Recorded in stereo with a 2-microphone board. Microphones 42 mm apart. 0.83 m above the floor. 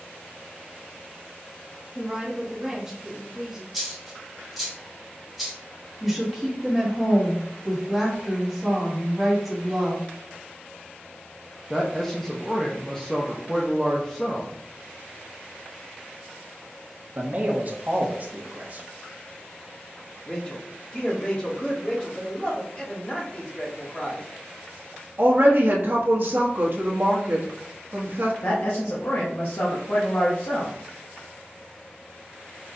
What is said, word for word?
And ride them at the ranch if it would please you. You shall keep them at home with laughter and song and rites of love. That essence of Orient must suffer quite a large sum. The male is always the aggressor. Rachel, dear Rachel, good Rachel, for the love of heaven, not these dreadful cries. Already had Caponsacco to the market from that essence of Orient must suffer quite a large sum.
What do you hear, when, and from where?
1.9 s a woman speaking: 15° right (ahead or behind), 1.1 m
3.7 s a dropped coin: centre (ahead or behind), 2.5 m
6.0 s a woman speaking: centre (ahead or behind), 1.8 m
11.7 s a man speaking: 10° left (ahead or behind), 0.7 m
17.1 s a man speaking: 40° right (ahead or behind), 1.1 m
20.2 s a man speaking: 25° left (ahead or behind), 2.0 m
25.2 s a woman speaking: 55° right (ahead or behind), 1.3 m
28.4 s a man speaking: 55° left (ahead or behind), 1.1 m